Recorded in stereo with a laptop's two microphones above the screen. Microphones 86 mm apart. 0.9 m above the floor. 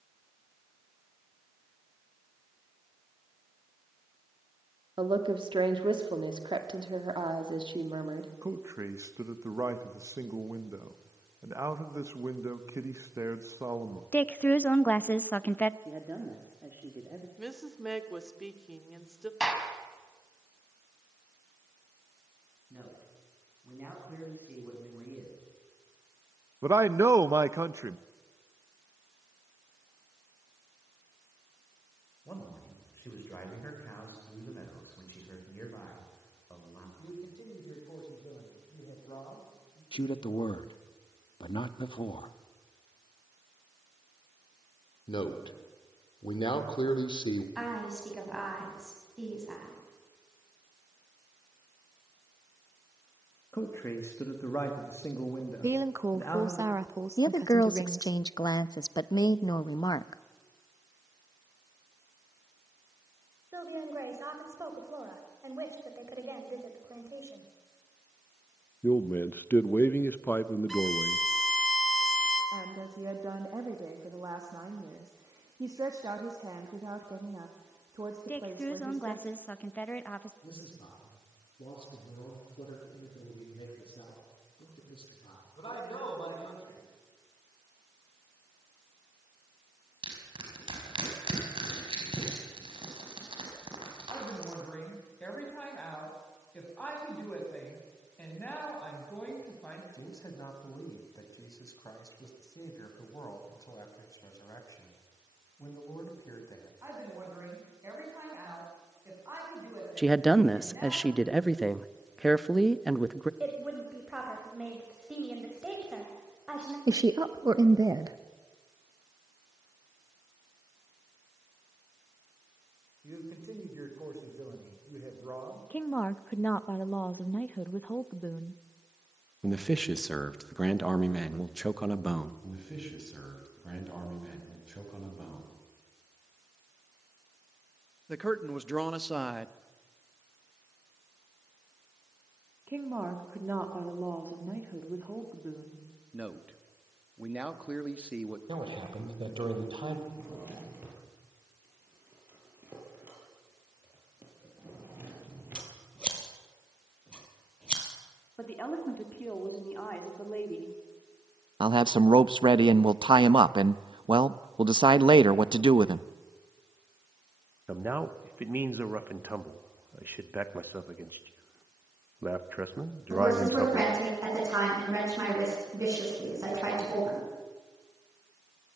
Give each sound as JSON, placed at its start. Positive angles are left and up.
{"t": 5.0, "sound": "a woman speaking", "side_deg": -70, "distance_m": 2.5}
{"t": 8.4, "sound": "a man speaking", "side_deg": -35, "distance_m": 1.2}
{"t": 14.1, "sound": "a woman speaking", "side_deg": 20, "distance_m": 0.8}
{"t": 15.8, "sound": "a woman speaking", "side_deg": -25, "distance_m": 2.5}
{"t": 17.4, "sound": "a woman speaking", "side_deg": -5, "distance_m": 2.0}
{"t": 19.4, "sound": "a gunshot", "side_deg": -5, "distance_m": 4.5}
{"t": 22.7, "sound": "a man speaking", "side_deg": -20, "distance_m": 9.5}
{"t": 26.6, "sound": "a man speaking", "side_deg": -35, "distance_m": 0.6}
{"t": 32.2, "sound": "a man speaking", "side_deg": 25, "distance_m": 5.0}
{"t": 37.0, "sound": "a man speaking", "side_deg": 55, "distance_m": 5.0}
{"t": 39.9, "sound": "a man speaking", "side_deg": 75, "distance_m": 1.2}
{"t": 45.1, "sound": "a man speaking", "side_deg": 75, "distance_m": 2.5}
{"t": 47.5, "sound": "a woman speaking", "side_deg": -5, "distance_m": 5.0}
{"t": 53.5, "sound": "a man speaking", "side_deg": 30, "distance_m": 1.6}
{"t": 55.6, "sound": "a woman speaking", "side_deg": -35, "distance_m": 0.7}
{"t": 57.2, "sound": "a woman speaking", "side_deg": 50, "distance_m": 0.7}
{"t": 63.5, "sound": "a woman speaking", "side_deg": -35, "distance_m": 4.5}
{"t": 68.8, "sound": "a man speaking", "side_deg": 25, "distance_m": 0.7}
{"t": 70.7, "sound": "a violin", "side_deg": 5, "distance_m": 4.5}
{"t": 72.5, "sound": "a woman speaking", "side_deg": -45, "distance_m": 1.7}
{"t": 78.3, "sound": "a woman speaking", "side_deg": 15, "distance_m": 1.3}
{"t": 80.4, "sound": "a man speaking", "side_deg": 85, "distance_m": 9.0}
{"t": 85.6, "sound": "a man speaking", "side_deg": 80, "distance_m": 10.0}
{"t": 90.0, "sound": "crushing", "side_deg": -85, "distance_m": 5.5}
{"t": 94.1, "sound": "a woman speaking", "side_deg": 15, "distance_m": 6.5}
{"t": 99.9, "sound": "a man speaking", "side_deg": 45, "distance_m": 5.5}
{"t": 106.8, "sound": "a woman speaking", "side_deg": -30, "distance_m": 7.0}
{"t": 110.0, "sound": "a woman speaking", "side_deg": 5, "distance_m": 0.7}
{"t": 113.4, "sound": "a woman speaking", "side_deg": -10, "distance_m": 4.5}
{"t": 116.9, "sound": "a woman speaking", "side_deg": -40, "distance_m": 0.9}
{"t": 123.0, "sound": "a man speaking", "side_deg": -35, "distance_m": 5.0}
{"t": 125.7, "sound": "a woman speaking", "side_deg": 15, "distance_m": 0.9}
{"t": 129.4, "sound": "a man speaking", "side_deg": 10, "distance_m": 0.8}
{"t": 132.4, "sound": "a man speaking", "side_deg": -10, "distance_m": 6.5}
{"t": 138.1, "sound": "a man speaking", "side_deg": 0, "distance_m": 0.9}
{"t": 142.7, "sound": "a woman speaking", "side_deg": -25, "distance_m": 2.0}
{"t": 146.1, "sound": "a man speaking", "side_deg": -15, "distance_m": 1.1}
{"t": 148.5, "sound": "a man speaking", "side_deg": -80, "distance_m": 3.5}
{"t": 150.1, "sound": "a drawer", "side_deg": -25, "distance_m": 7.5}
{"t": 155.6, "sound": "scissors", "side_deg": 10, "distance_m": 4.0}
{"t": 158.4, "sound": "a woman speaking", "side_deg": 20, "distance_m": 2.5}
{"t": 161.6, "sound": "a man speaking", "side_deg": -70, "distance_m": 0.6}
{"t": 167.7, "sound": "a man speaking", "side_deg": -25, "distance_m": 1.0}
{"t": 173.1, "sound": "a woman speaking", "side_deg": -40, "distance_m": 9.0}